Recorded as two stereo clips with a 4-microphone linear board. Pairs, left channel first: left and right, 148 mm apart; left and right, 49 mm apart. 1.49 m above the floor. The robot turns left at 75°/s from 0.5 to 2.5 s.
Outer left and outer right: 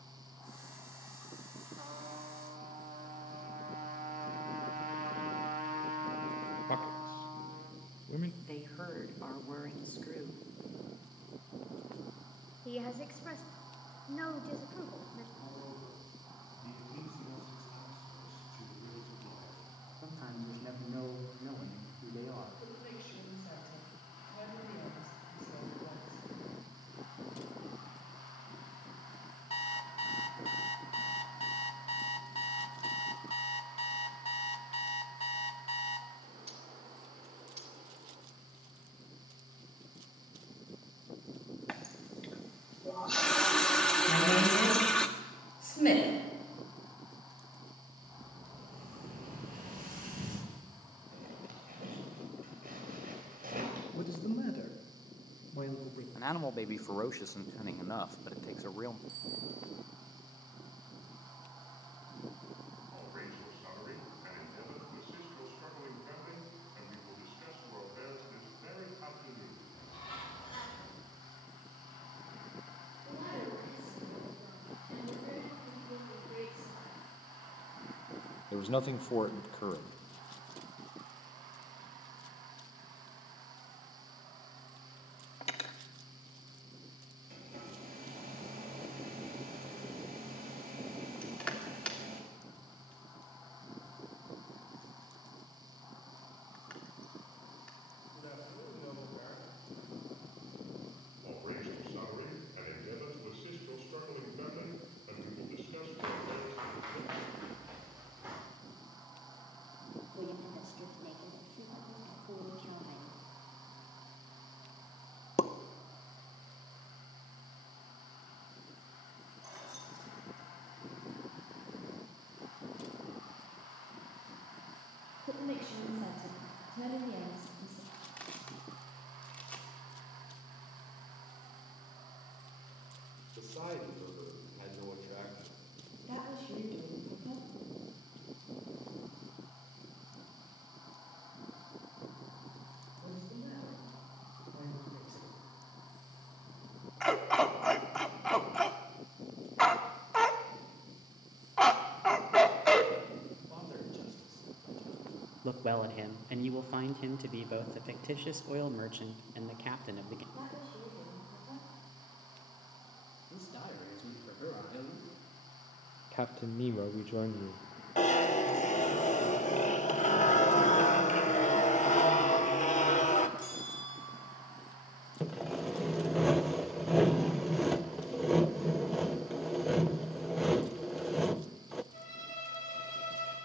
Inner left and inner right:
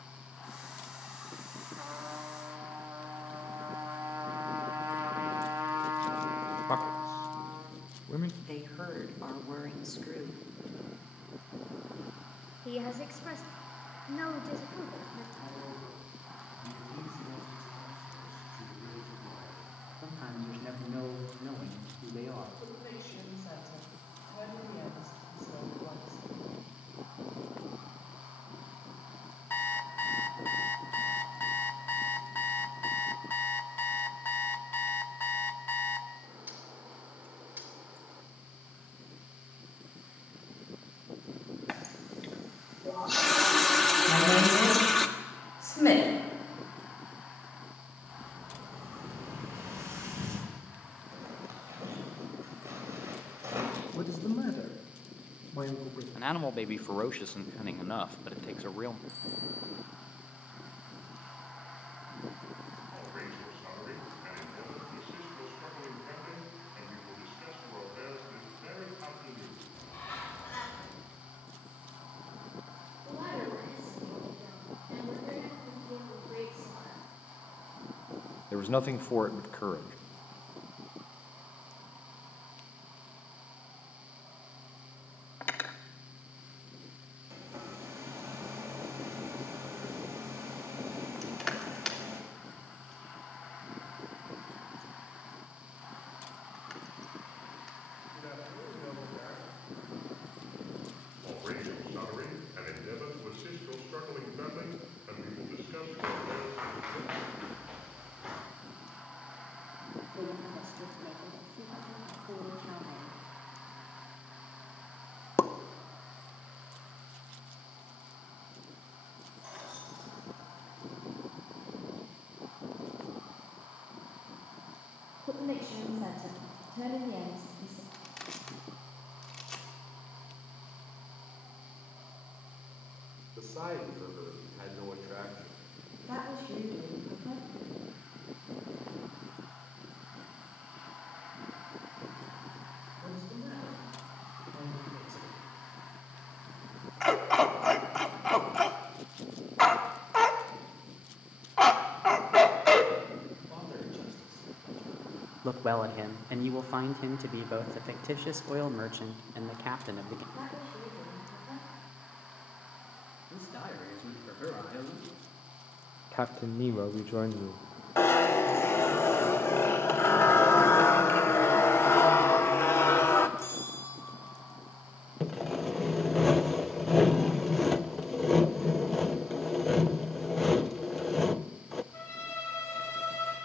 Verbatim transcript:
Buckles. Women? They heard our whirring screw. He has expressed no disapproval. Sometimes there's never no knowing who they are. Smith. What is the matter? An animal may be ferocious and cunning enough, but it takes a real... All range your salary and endeavor to assist your struggling family, and we will discuss your affairs this very afternoon. The waterworks slowed down, and we're going to conclude with great sorrow. There was nothing for it but courage. Assist your struggling family, and we will discuss your affairs. Connection setting. Turning the ends to be The size of them had no attraction. That was usually a problem. What is the matter? Why are you fixing? Father, Justice Fletcher. Look well at him, and you will find him to be both the fictitious oil merchant and the captain of the... That was usually a problem. This diary is meant for her eye alone. Captain Nemo rejoined me.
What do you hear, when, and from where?
1.8 s a trumpet: 30° right, 2.5 m; by 7.7 s 85° right, 2.5 m
6.7 s a man speaking: 75° left (ahead or behind), 0.8 m
8.4 s a woman speaking: 10° left (ahead or behind), 2.5 m
12.7 s a woman speaking: 10° left (ahead or behind), 2.5 m
15.3 s a man speaking: 45° left (ahead or behind), 9.5 m
20.0 s a man speaking: 25° right (ahead or behind), 4 m
22.6 s a woman speaking: 70° left (ahead or behind), 6.5 m
29.5 s an alarm clock: 45° left (ahead or behind), 1.0 m
36.2 s a bird: 45° right (ahead or behind), 3 m
41.7 s a running tap: 5° left (ahead or behind), 1.7 m
44.1 s a woman speaking: 65° left (ahead or behind), 7.5 m
48.0 s an explosion: 70° right (ahead or behind), 7.5 m
51.1 s a zipper: 80° right, 5 m
53.9 s a man speaking: 80° left, 1.8 m
56.1 s a man speaking: 20° left (ahead or behind), 0.7 m
59.1 s a bicycle bell: 80° right, 4 m
62.9 s a man speaking: 25° right (ahead or behind), 9.5 m
69.7 s a bird: 35° left (ahead or behind), 9 m
73.0 s a woman speaking: 70° right (ahead or behind), 7 m
78.5 s a man speaking: 40° left (ahead or behind), 0.7 m
85.4 s cutlery clinking: 45° left (ahead or behind), 1.0 m
87.3 s a hair dryer: 80° right, 4 m
91.2 s crushing: 10° left (ahead or behind), 3 m
98.1 s a man speaking: 40° left (ahead or behind), 7 m
101.2 s a man speaking: 50° right (ahead or behind), 6.5 m
106.0 s footsteps: 35° right (ahead or behind), 8 m; by 108.5 s 15° right (ahead or behind), 9 m
110.2 s a woman speaking: 55° right (ahead or behind), 3.5 m
115.4 s a pop: 50° left (ahead or behind), 0.9 m
119.4 s keys jangling: 25° right (ahead or behind), 8.5 m
125.3 s a woman speaking: 85° right, 3 m
127.9 s crushing: 10° left (ahead or behind), 2.5 m
133.4 s a man speaking: 60° right (ahead or behind), 5 m
136.1 s a woman speaking: 55° right (ahead or behind), 4 m
143.0 s a man speaking: 60° right (ahead or behind), 8 m
147.0 s a dog barking: 5° left (ahead or behind), 1.4 m
153.5 s a man speaking: 25° right (ahead or behind), 7.5 m
155.4 s a man speaking: 65° right (ahead or behind), 1.1 m
160.3 s a woman speaking: 30° right (ahead or behind), 5.5 m
163.3 s a man speaking: 40° left (ahead or behind), 3 m
166.1 s a man speaking: 50° left (ahead or behind), 0.6 m
168.0 s a zipper: 55° left (ahead or behind), 1.2 m
173.4 s a bell: 60° left (ahead or behind), 3.5 m
175.2 s sawing: centre (ahead or behind), 0.5 m
181.9 s a violin: 55° left (ahead or behind), 8.5 m